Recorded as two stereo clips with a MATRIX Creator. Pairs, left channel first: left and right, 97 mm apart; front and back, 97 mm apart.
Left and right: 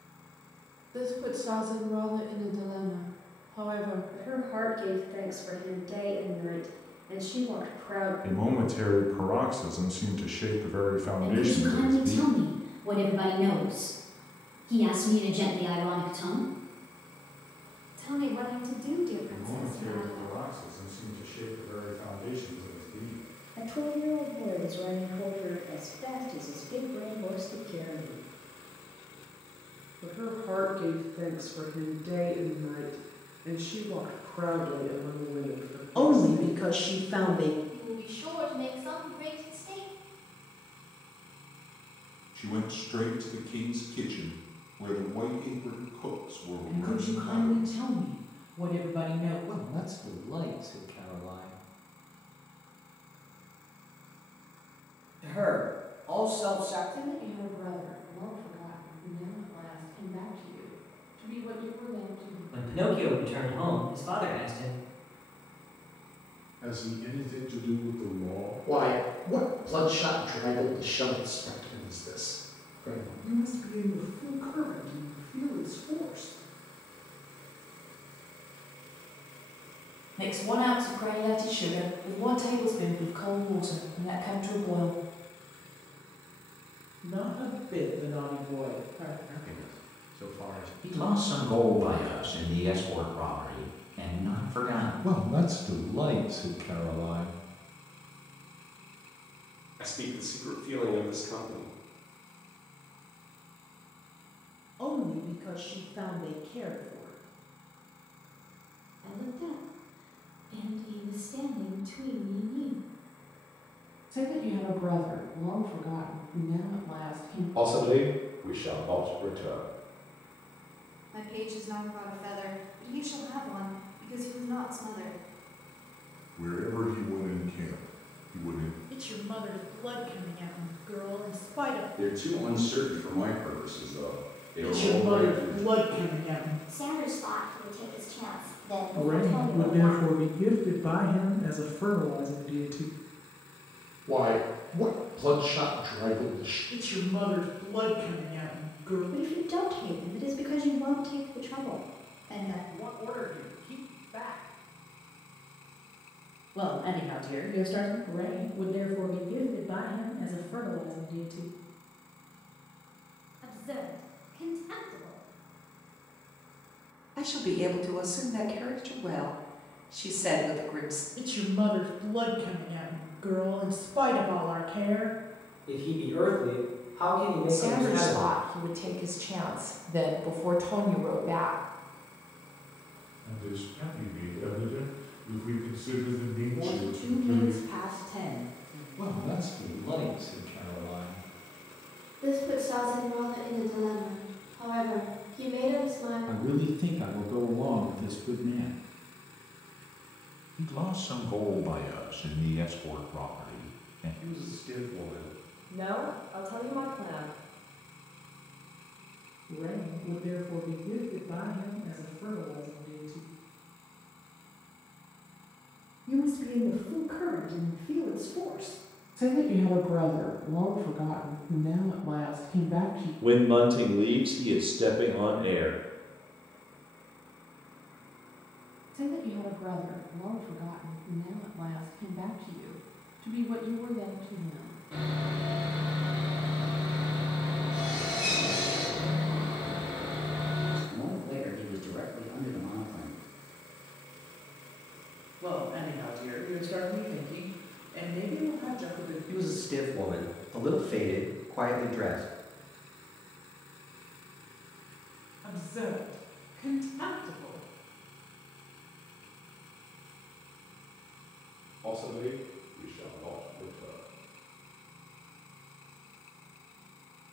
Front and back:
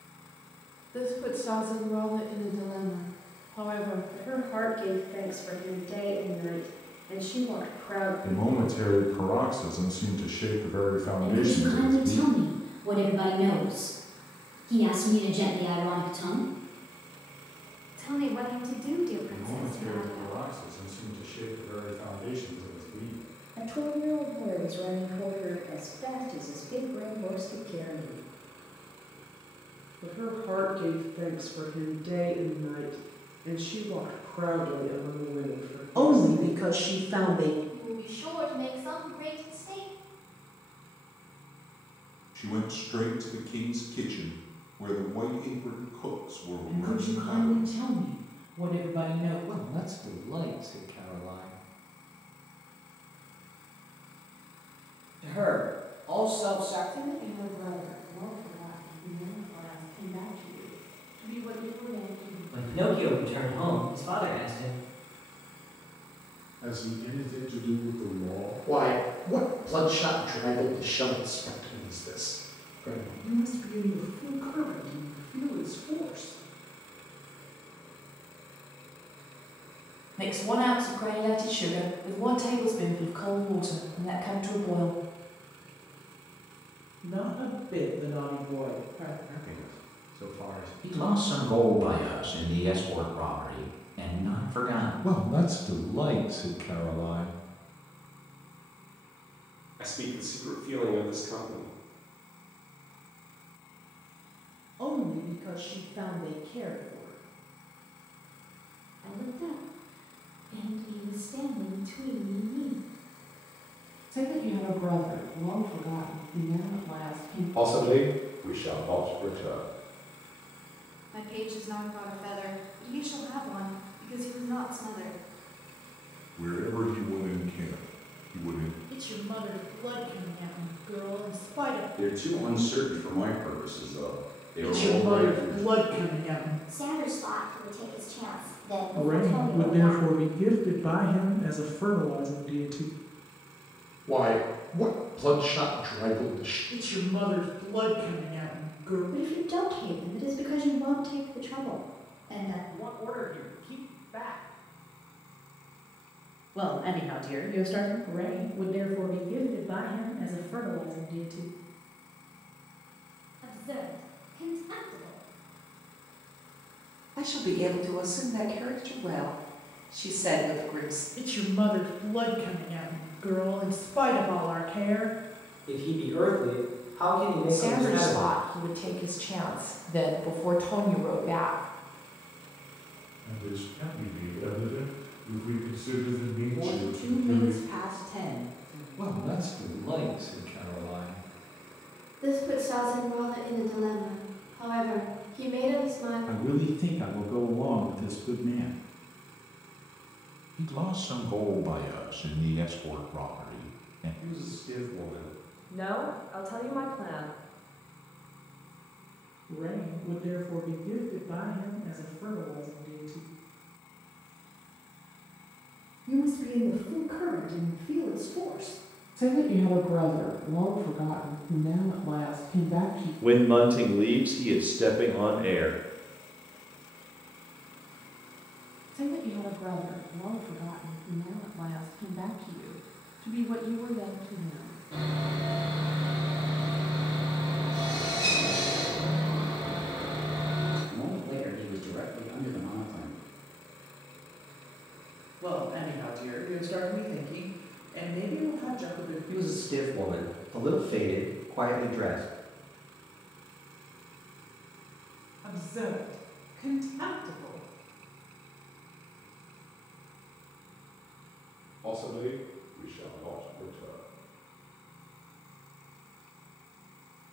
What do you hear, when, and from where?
0.9 s a woman speaking: 60° right, 0.6 m
4.1 s a woman speaking: 70° right, 1.0 m
8.2 s a man speaking: 5° right, 0.6 m
11.2 s a woman speaking: 160° right, 1.7 m
18.0 s a woman speaking: 100° right, 0.8 m
19.3 s a man speaking: 95° left, 2.0 m
23.6 s a woman speaking: 120° left, 1.0 m
30.0 s a woman speaking: 155° right, 0.6 m
36.0 s a woman speaking: 165° left, 0.7 m
37.7 s a woman speaking: 125° right, 1.9 m
42.4 s a man speaking: 55° left, 0.9 m
46.7 s a woman speaking: straight behind, 0.7 m
49.5 s a man speaking: 135° left, 0.6 m
55.2 s a man speaking: 155° right, 1.0 m
56.9 s a woman speaking: 115° left, 1.7 m
62.5 s a man speaking: 175° left, 1.8 m
66.6 s a man speaking: 165° left, 1.0 m
68.7 s a man speaking: 55° left, 1.7 m
73.2 s a woman speaking: 85° left, 1.7 m
80.2 s a woman speaking: 75° left, 1.7 m
87.0 s a woman speaking: 135° right, 0.8 m
89.3 s a man speaking: 175° right, 0.6 m
90.8 s a man speaking: 140° right, 1.0 m
95.0 s a man speaking: 50° right, 0.6 m
99.8 s a man speaking: 140° left, 1.8 m
104.8 s a woman speaking: 175° left, 0.5 m
109.0 s a woman speaking: 110° right, 1.4 m
114.1 s a woman speaking: 60° left, 1.3 m
117.5 s a man speaking: 120° right, 1.4 m
121.1 s a woman speaking: 110° right, 0.8 m
126.4 s a man speaking: 95° left, 0.8 m
128.9 s a woman speaking: 165° right, 0.7 m
132.0 s a man speaking: 125° right, 1.0 m
134.6 s a woman speaking: 110° right, 0.6 m
136.7 s a woman speaking: 135° left, 1.6 m
139.0 s a woman speaking: 75° left, 0.6 m
144.1 s a man speaking: 80° right, 1.3 m
146.7 s a woman speaking: 150° left, 1.8 m
149.1 s a woman speaking: 145° left, 1.2 m
152.7 s a man speaking: 60° left, 1.0 m
156.6 s a woman speaking: 80° left, 0.8 m
158.1 s a woman speaking: 105° left, 0.9 m
163.4 s a woman speaking: 170° right, 0.6 m
167.2 s a woman speaking: straight behind, 0.9 m
171.2 s a woman speaking: 70° right, 0.7 m
175.7 s a man speaking: 85° left, 1.2 m
177.5 s a woman speaking: 55° right, 0.6 m
183.2 s a man speaking: 175° right, 1.9 m
186.5 s a woman speaking: 130° right, 2.0 m
189.0 s a man speaking: 105° left, 1.1 m
192.2 s a woman speaking: 120° right, 1.5 m
196.3 s a man speaking: 55° right, 0.7 m
200.6 s a man speaking: 140° left, 0.5 m
204.2 s a man speaking: 165° right, 0.7 m
205.7 s a woman speaking: 85° right, 0.7 m
209.5 s a woman speaking: 85° left, 0.7 m
216.1 s a woman speaking: 150° left, 0.9 m
219.2 s a woman speaking: 40° left, 0.8 m
223.2 s a man speaking: 105° right, 0.5 m
228.9 s a woman speaking: 85° right, 1.2 m
234.9 s sawing: 170° right, 1.6 m
240.9 s a man speaking: 135° left, 1.1 m
245.4 s a woman speaking: 135° right, 1.2 m
249.3 s a man speaking: 175° left, 1.0 m
255.4 s a woman speaking: 140° left, 0.8 m
261.8 s a man speaking: 165° right, 1.5 m